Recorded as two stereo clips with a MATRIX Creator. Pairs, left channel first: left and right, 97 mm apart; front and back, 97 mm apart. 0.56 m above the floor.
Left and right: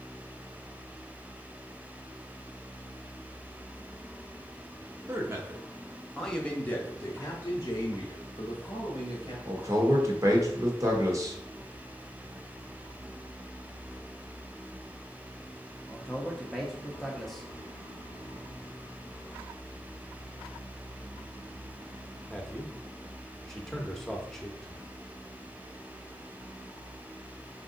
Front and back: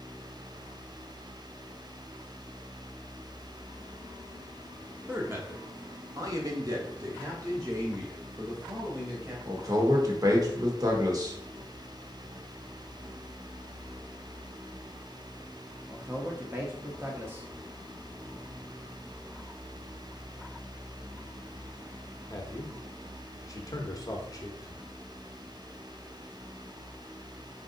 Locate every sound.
5.1 s a man speaking: 125° right, 0.9 m; by 9.3 s 120° left, 2 m
9.4 s a man speaking: 135° right, 1.2 m
15.9 s a man speaking: 175° left, 0.7 m
22.3 s a man speaking: 10° left, 0.8 m